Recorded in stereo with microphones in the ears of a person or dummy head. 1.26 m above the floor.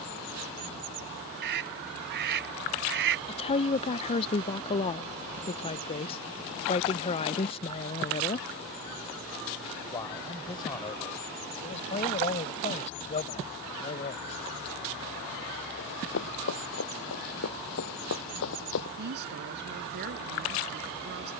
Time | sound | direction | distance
1.4 | a scream | 60° right (ahead or behind) | ?
3.3 | a woman speaking | 30° left (ahead or behind) | ?
9.9 | a man speaking | 20° left (ahead or behind) | ?
11.6 | a man speaking | 35° left (ahead or behind) | ?
15.8 | running footsteps | 60° left (ahead or behind) | ?
19.0 | a woman speaking | 50° right (ahead or behind) | ?